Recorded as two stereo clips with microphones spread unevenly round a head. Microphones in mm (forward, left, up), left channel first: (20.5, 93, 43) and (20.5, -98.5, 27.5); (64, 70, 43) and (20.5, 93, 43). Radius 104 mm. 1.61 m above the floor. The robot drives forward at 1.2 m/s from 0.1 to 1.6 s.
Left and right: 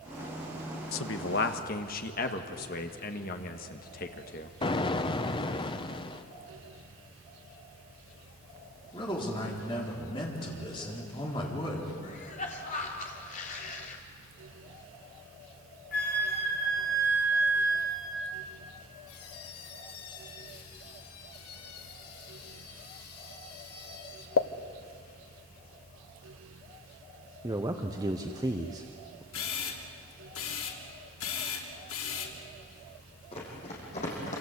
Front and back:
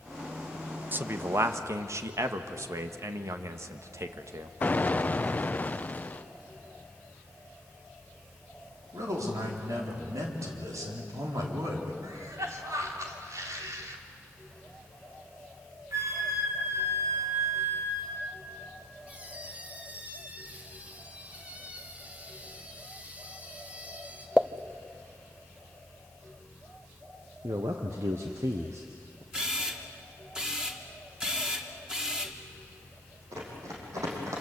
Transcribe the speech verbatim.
This will be the last game she ever persuades any young innocent to take her to. Riddles and I never meant to listen, on my word. You're welcome to do as you please.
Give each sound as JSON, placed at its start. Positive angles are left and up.
{"t": 0.9, "sound": "a man speaking", "azimuth_deg": 105, "distance_m": 1.2}
{"t": 4.6, "sound": "an explosion", "azimuth_deg": 30, "distance_m": 0.8}
{"t": 8.9, "sound": "a man speaking", "azimuth_deg": 160, "distance_m": 4.0}
{"t": 12.0, "sound": "a cough", "azimuth_deg": 145, "distance_m": 3.5}
{"t": 15.9, "sound": "a flute", "azimuth_deg": 135, "distance_m": 3.0}
{"t": 19.1, "sound": "a squeak", "azimuth_deg": 90, "distance_m": 3.0}
{"t": 24.4, "sound": "a pop", "azimuth_deg": 70, "distance_m": 0.8}
{"t": 27.4, "sound": "a man speaking", "azimuth_deg": -160, "distance_m": 0.9}
{"t": 29.3, "sound": "a camera shutter", "azimuth_deg": 75, "distance_m": 3.0}
{"t": 33.3, "sound": "running footsteps", "azimuth_deg": 155, "distance_m": 5.5}